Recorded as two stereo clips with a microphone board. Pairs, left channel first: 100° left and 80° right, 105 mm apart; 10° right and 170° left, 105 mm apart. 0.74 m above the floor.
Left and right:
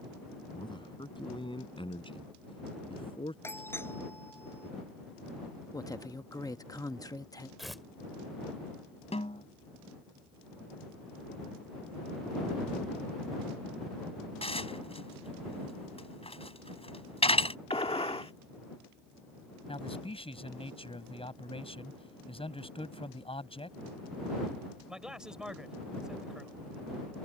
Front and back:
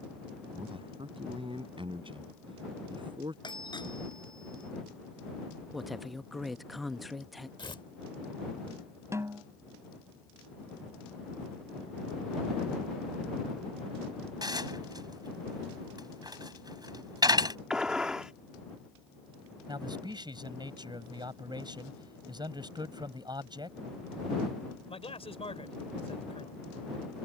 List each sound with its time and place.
0.5 s a man speaking: 140° left; by 3.3 s 130° left
3.4 s a doorbell: 35° left
5.7 s a woman speaking: 80° left
7.6 s tearing paper: 10° left
9.1 s a snare drum: 110° left
14.4 s dishes clattering: 120° left
17.7 s a gunshot: 85° left
19.7 s a man speaking: 125° left
24.9 s a man speaking: 5° left